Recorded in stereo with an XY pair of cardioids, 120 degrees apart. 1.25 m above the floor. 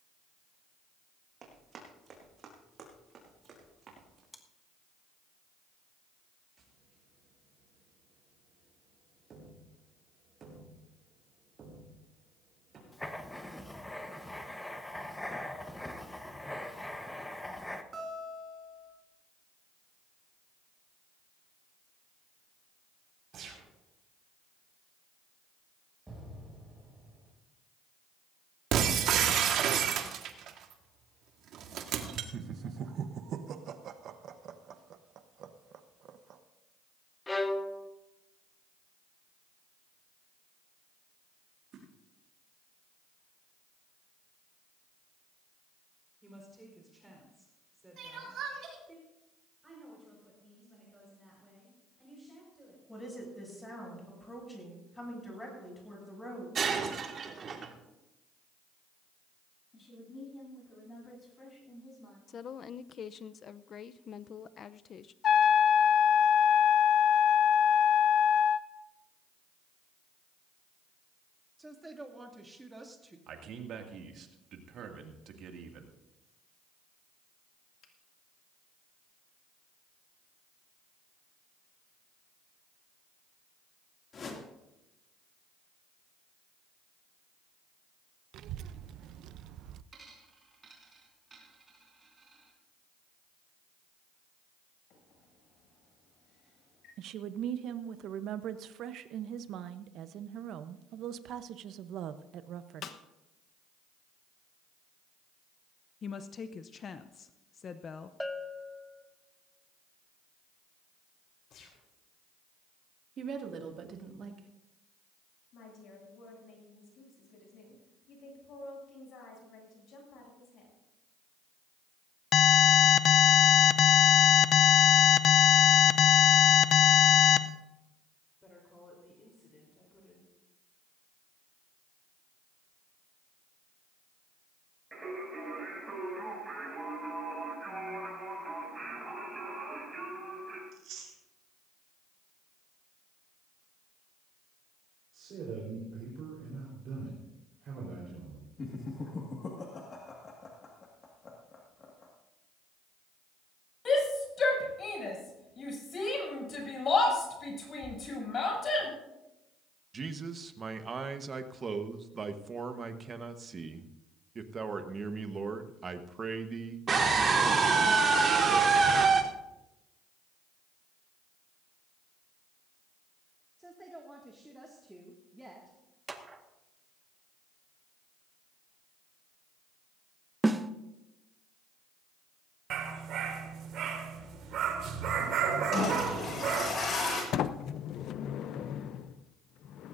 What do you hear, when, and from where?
1.4 s running footsteps: 45° right, 4.5 m
4.3 s chewing: 5° left, 1.5 m
6.6 s tapping: 40° right, 6.5 m
12.9 s writing: 10° left, 1.0 m
17.9 s a guitar: 25° right, 4.5 m
23.3 s a gunshot: 55° right, 5 m
26.1 s an explosion: 15° right, 6.5 m
28.7 s breaking glass: 70° right, 1.6 m
32.3 s laughter: 60° right, 1.0 m
37.3 s a violin: 15° left, 0.8 m
41.7 s footsteps: 55° right, 6 m
46.2 s a woman speaking: 10° right, 4 m
48.0 s crying: 55° right, 8.5 m
49.6 s a woman speaking: 10° right, 5.5 m
52.9 s a woman speaking: 10° left, 7.5 m
56.5 s breaking glass: 45° right, 1.8 m
59.7 s a woman speaking: 25° left, 10 m
62.3 s a woman speaking: 45° left, 0.6 m
65.2 s a trumpet: 55° left, 0.8 m
71.6 s a woman speaking: 15° right, 2.5 m
73.3 s a man speaking: 65° right, 2 m
77.8 s a finger snap: 60° left, 2.5 m
84.1 s a whoosh: 40° left, 2.5 m
88.3 s a child speaking: 65° right, 0.6 m
89.9 s a dropped coin: 25° right, 4.5 m
94.9 s a microwave: 70° left, 7 m
97.0 s a woman speaking: 65° right, 0.9 m
102.8 s a snare drum: 60° left, 1.1 m
106.0 s a woman speaking: 40° left, 0.7 m
108.2 s a bell: 5° left, 0.9 m
111.5 s a gunshot: 60° left, 3.5 m
113.2 s a woman speaking: 50° right, 2 m
115.5 s a woman speaking: 65° left, 7.5 m
122.3 s an alarm: 50° left, 0.6 m
128.4 s a woman speaking: 25° left, 3.5 m
134.9 s singing: 15° right, 7 m
140.7 s chewing: 70° right, 4 m
145.1 s a man speaking: 60° right, 4 m
148.6 s laughter: 35° left, 1.9 m
153.8 s a shout: 40° left, 7 m
159.9 s a man speaking: 35° right, 1.2 m
166.9 s a scream: 35° right, 3.5 m
173.6 s a woman speaking: 5° right, 2 m
176.1 s a clap: 20° right, 1.6 m
180.4 s a snare drum: 15° right, 0.7 m
182.7 s a dog barking: 65° right, 2.0 m
185.7 s a toilet flushing: 40° left, 6 m
187.3 s a sliding door: 65° left, 0.6 m